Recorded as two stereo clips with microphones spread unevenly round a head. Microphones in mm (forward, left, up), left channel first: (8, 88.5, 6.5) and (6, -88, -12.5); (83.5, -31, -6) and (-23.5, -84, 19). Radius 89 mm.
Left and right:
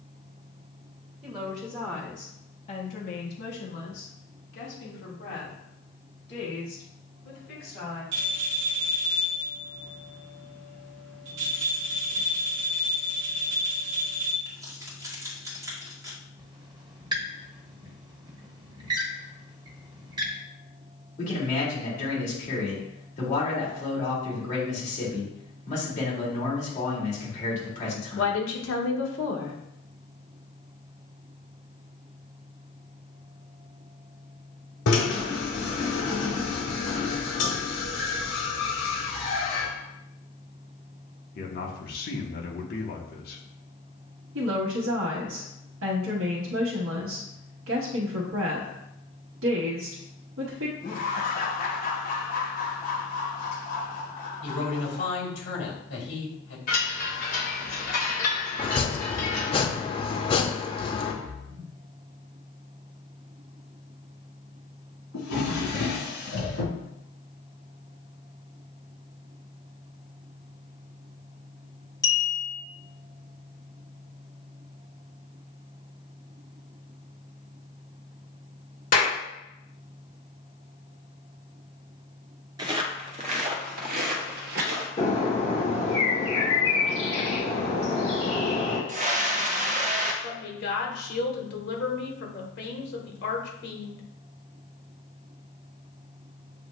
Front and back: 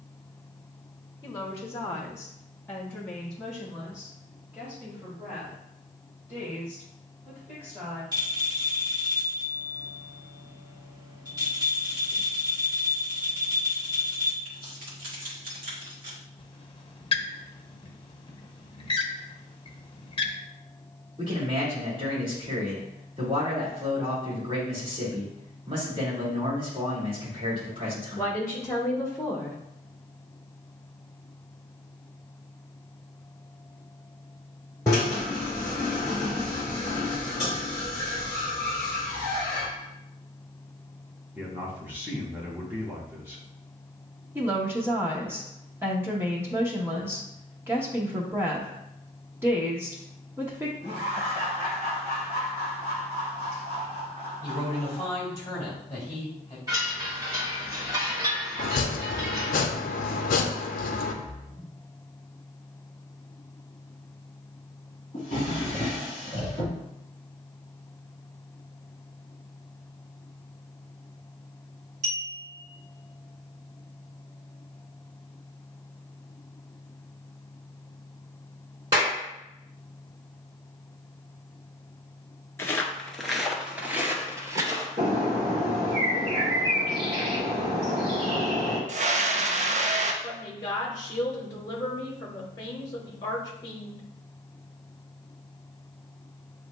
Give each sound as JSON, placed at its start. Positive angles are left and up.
{"t": 1.2, "sound": "a woman speaking", "azimuth_deg": -30, "distance_m": 1.1}
{"t": 8.1, "sound": "a bell", "azimuth_deg": -110, "distance_m": 1.2}
{"t": 14.4, "sound": "keys jangling", "azimuth_deg": -165, "distance_m": 1.5}
{"t": 16.4, "sound": "a squeak", "azimuth_deg": -20, "distance_m": 0.9}
{"t": 21.2, "sound": "a man speaking", "azimuth_deg": 140, "distance_m": 2.5}
{"t": 28.2, "sound": "a woman speaking", "azimuth_deg": 95, "distance_m": 1.2}
{"t": 34.9, "sound": "a drill", "azimuth_deg": 100, "distance_m": 2.0}
{"t": 41.4, "sound": "a man speaking", "azimuth_deg": 125, "distance_m": 1.1}
{"t": 44.4, "sound": "a woman speaking", "azimuth_deg": -80, "distance_m": 1.0}
{"t": 50.8, "sound": "laughter", "azimuth_deg": 135, "distance_m": 2.5}
{"t": 54.4, "sound": "a man speaking", "azimuth_deg": 100, "distance_m": 2.5}
{"t": 56.7, "sound": "a chime", "azimuth_deg": 135, "distance_m": 1.6}
{"t": 58.6, "sound": "chopping", "azimuth_deg": 35, "distance_m": 0.7}
{"t": 61.2, "sound": "a splash", "azimuth_deg": 75, "distance_m": 1.2}
{"t": 65.1, "sound": "a drawer", "azimuth_deg": 90, "distance_m": 2.5}
{"t": 72.0, "sound": "a clink", "azimuth_deg": 160, "distance_m": 1.8}
{"t": 78.9, "sound": "a clap", "azimuth_deg": 140, "distance_m": 2.5}
{"t": 82.6, "sound": "footsteps", "azimuth_deg": -45, "distance_m": 1.0}
{"t": 85.0, "sound": "a bird", "azimuth_deg": 150, "distance_m": 2.5}
{"t": 88.9, "sound": "a scream", "azimuth_deg": -130, "distance_m": 0.7}
{"t": 90.2, "sound": "a woman speaking", "azimuth_deg": 75, "distance_m": 1.2}